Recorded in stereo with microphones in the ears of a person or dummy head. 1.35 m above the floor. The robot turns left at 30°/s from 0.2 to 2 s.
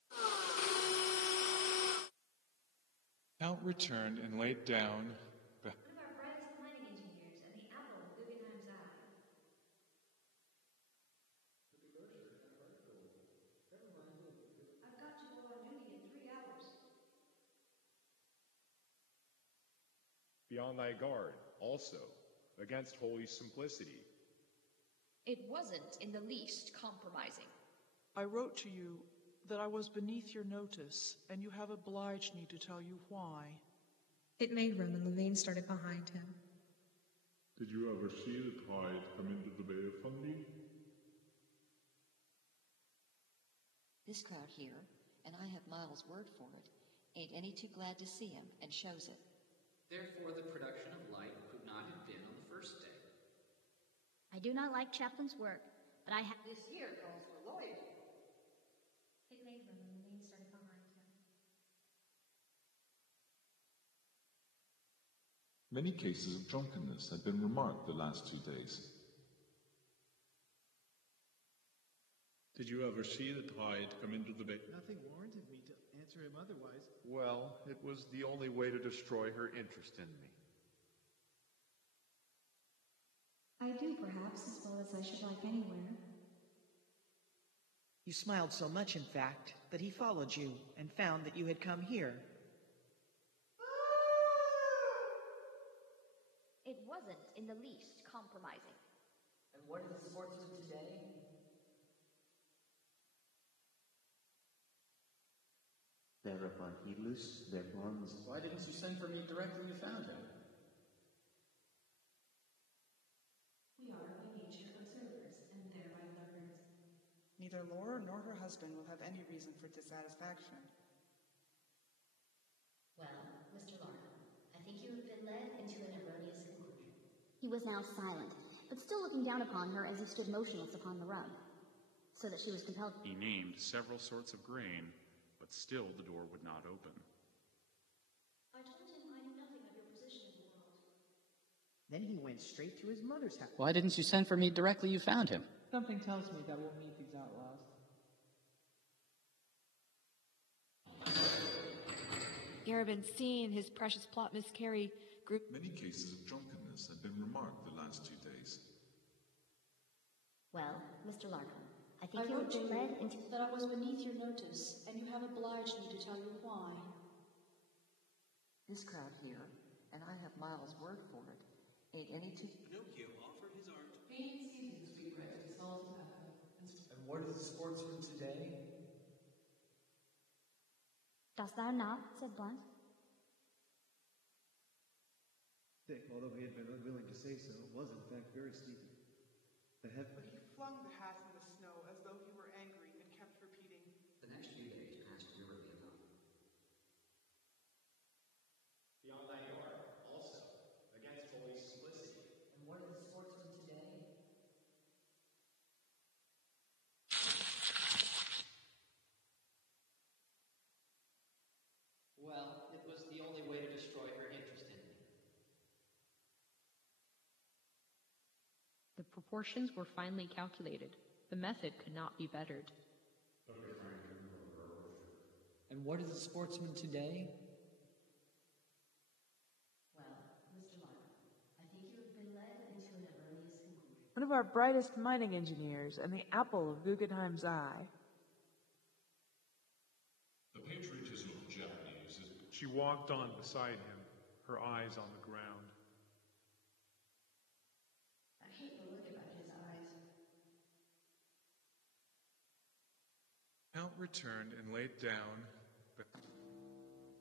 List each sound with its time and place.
3.4 s a man speaking: 40° right (ahead or behind), 1.0 m
5.8 s a woman speaking: 75° right (ahead or behind), 7.5 m
11.7 s a man speaking: 45° right (ahead or behind), 4.5 m
14.8 s a woman speaking: 65° right (ahead or behind), 10 m
20.5 s a man speaking: 50° left (ahead or behind), 0.7 m
25.3 s a woman speaking: 50° right (ahead or behind), 1.7 m
28.2 s a woman speaking: 5° left (ahead or behind), 0.8 m
34.4 s a woman speaking: 55° left (ahead or behind), 1.4 m
37.6 s a man speaking: 75° right (ahead or behind), 1.6 m
44.1 s a woman speaking: 30° right (ahead or behind), 1.4 m
49.9 s a man speaking: 70° right (ahead or behind), 4 m
54.3 s a woman speaking: 75° right (ahead or behind), 0.8 m
56.4 s a woman speaking: 15° right (ahead or behind), 5 m
59.3 s a woman speaking: 10° right (ahead or behind), 8 m
65.7 s a man speaking: 25° left (ahead or behind), 1.4 m
72.6 s a man speaking: 60° right (ahead or behind), 1.2 m
74.7 s a man speaking: 80° right, 1.2 m
77.0 s a man speaking: 50° right (ahead or behind), 0.9 m
83.6 s a woman speaking: 65° right (ahead or behind), 2 m
88.1 s a man speaking: 45° right (ahead or behind), 0.8 m
93.6 s a scream: 45° right (ahead or behind), 9.5 m
96.7 s a woman speaking: centre (ahead or behind), 1.2 m
99.5 s a man speaking: 10° right (ahead or behind), 8 m
106.2 s a man speaking: 20° left (ahead or behind), 1.8 m
108.2 s a man speaking: 20° right (ahead or behind), 3 m
113.8 s a woman speaking: 75° right (ahead or behind), 9.5 m
117.4 s a woman speaking: 30° left (ahead or behind), 2 m
123.0 s a woman speaking: 40° right (ahead or behind), 8 m
127.4 s a woman speaking: 15° right (ahead or behind), 1.8 m
133.0 s a man speaking: 70° right (ahead or behind), 0.9 m
138.5 s a woman speaking: 40° left (ahead or behind), 6 m
141.9 s a man speaking: 75° left (ahead or behind), 1.1 m
143.6 s a man speaking: 25° right (ahead or behind), 0.5 m
145.7 s a woman speaking: 35° right (ahead or behind), 1.7 m
150.9 s a bell: 25° right (ahead or behind), 5.5 m
152.7 s a woman speaking: 40° left (ahead or behind), 0.7 m
155.5 s a man speaking: 85° left, 2.5 m
160.5 s a woman speaking: 40° left (ahead or behind), 2.0 m
162.2 s a woman speaking: 30° right (ahead or behind), 4 m
168.7 s a woman speaking: 20° left (ahead or behind), 1.7 m
172.6 s a man speaking: 65° left (ahead or behind), 4.5 m
174.1 s a woman speaking: 50° right (ahead or behind), 9 m
176.9 s a man speaking: 15° right (ahead or behind), 6 m
181.4 s a woman speaking: 25° left (ahead or behind), 1.2 m
185.9 s a man speaking: 55° right (ahead or behind), 1.9 m
190.2 s a woman speaking: 10° left (ahead or behind), 4.5 m
194.2 s a man speaking: 85° right, 6 m
199.0 s a man speaking: 65° right (ahead or behind), 5 m
202.5 s a man speaking: 40° right (ahead or behind), 8 m
207.1 s crumpling: 10° right (ahead or behind), 0.9 m
212.2 s a man speaking: 35° right (ahead or behind), 5 m
219.0 s a woman speaking: 5° left (ahead or behind), 0.6 m
223.5 s a man speaking: 60° right (ahead or behind), 7 m
225.7 s a man speaking: 45° right (ahead or behind), 1.3 m
229.9 s a woman speaking: 15° left (ahead or behind), 8 m
234.2 s a woman speaking: 20° left (ahead or behind), 0.5 m
240.5 s a man speaking: 45° left (ahead or behind), 9.5 m
242.5 s a man speaking: 50° left (ahead or behind), 1.2 m
248.4 s a woman speaking: 25° left (ahead or behind), 9 m
253.7 s a man speaking: 60° right (ahead or behind), 1.0 m
256.1 s a microwave: 15° right (ahead or behind), 6 m